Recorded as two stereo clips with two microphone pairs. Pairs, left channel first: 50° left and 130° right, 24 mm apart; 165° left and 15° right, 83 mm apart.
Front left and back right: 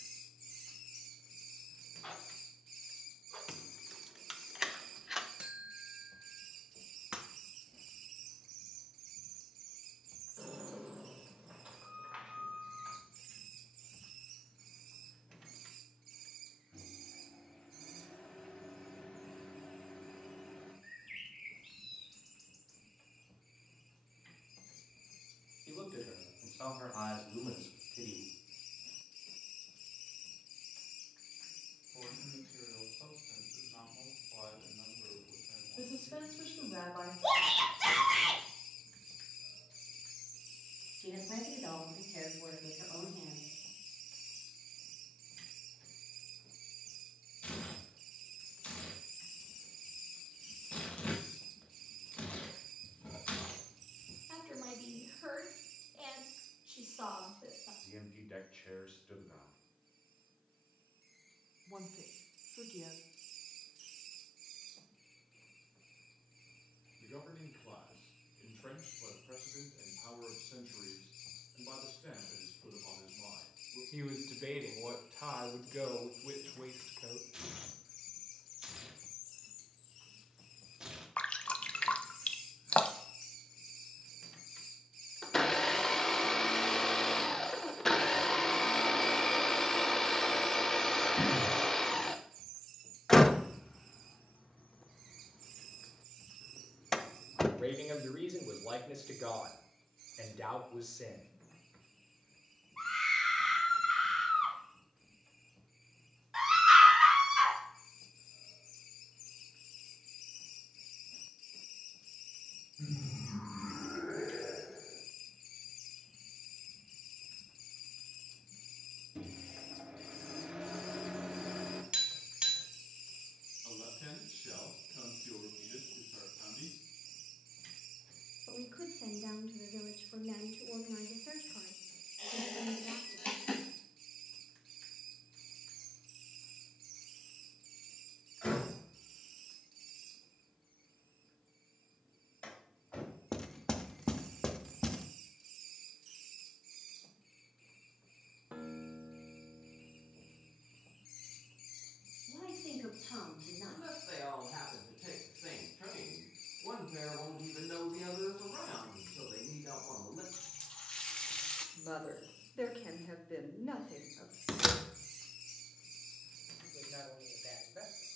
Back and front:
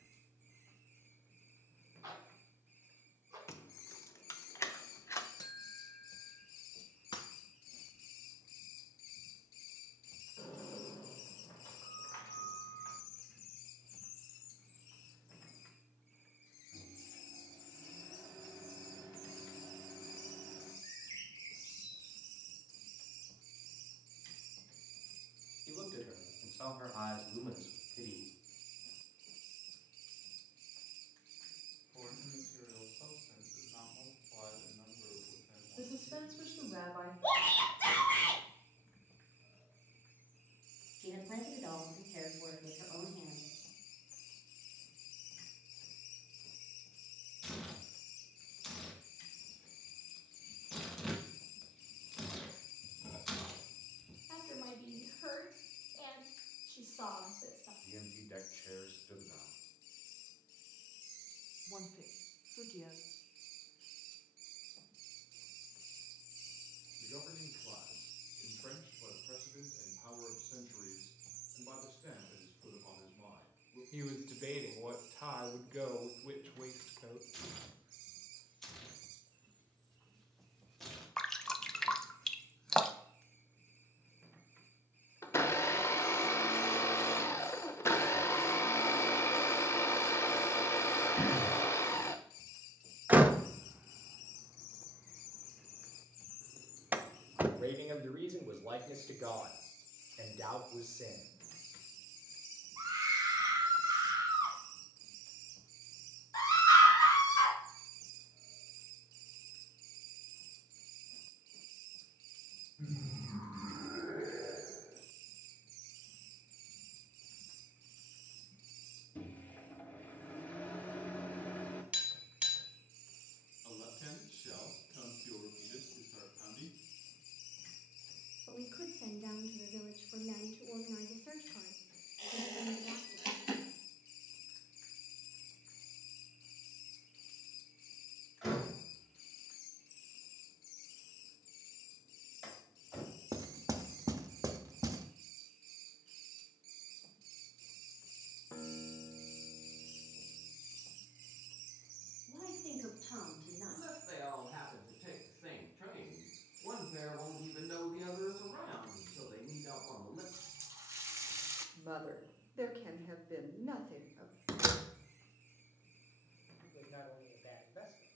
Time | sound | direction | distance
2.0 | a zipper | 25° left | 1.8 m
3.5 | keys jangling | 170° left | 0.6 m
5.4 | a buzzer | 155° right | 0.7 m
7.1 | breaking glass | straight behind | 0.9 m
10.4 | a sliding door | 140° right | 1.7 m
16.7 | a microwave | 70° left | 4 m
20.8 | a bird | 135° left | 1.2 m
25.7 | a man speaking | 75° left | 2 m
31.9 | a man speaking | 80° left | 2.5 m
35.8 | a woman speaking | 60° left | 3 m
37.2 | a shout | 160° left | 1.2 m
41.0 | a woman speaking | 75° left | 4 m
47.4 | tearing paper | 80° left | 1.2 m
54.3 | a woman speaking | 140° right | 2.5 m
57.8 | a man speaking | 100° left | 1.7 m
61.7 | a woman speaking | 130° left | 0.7 m
67.0 | a man speaking | 55° left | 2.5 m
73.9 | a man speaking | 85° right | 1.3 m
77.3 | tearing paper | 110° right | 1.2 m
81.2 | dripping | 80° left | 0.5 m
85.2 | a blender | 115° left | 0.6 m
91.2 | throat clearing | 80° left | 3 m
93.1 | a door slam | 15° left | 0.5 m
97.6 | a man speaking | 25° right | 1.0 m
102.8 | a scream | 5° right | 1.5 m
106.3 | a scream | 160° left | 1.7 m
112.8 | laughter | 60° left | 2.5 m
119.2 | a microwave | 145° right | 0.7 m
121.9 | tapping | 90° right | 1.7 m
123.6 | a man speaking | 70° left | 4 m
128.5 | a woman speaking | 95° left | 1.1 m
132.2 | a squeak | 70° left | 3 m
138.4 | a door slam | 75° left | 2 m
143.3 | knocking | 5° left | 0.5 m
148.5 | a guitar | 135° right | 0.8 m
152.3 | a woman speaking | 75° left | 3.5 m
153.7 | a woman speaking | 70° left | 3 m
160.3 | a running tap | 30° left | 0.7 m
161.8 | a woman speaking | 25° left | 1.3 m
164.5 | a door slam | 55° right | 0.6 m
166.6 | a man speaking | 165° left | 1.4 m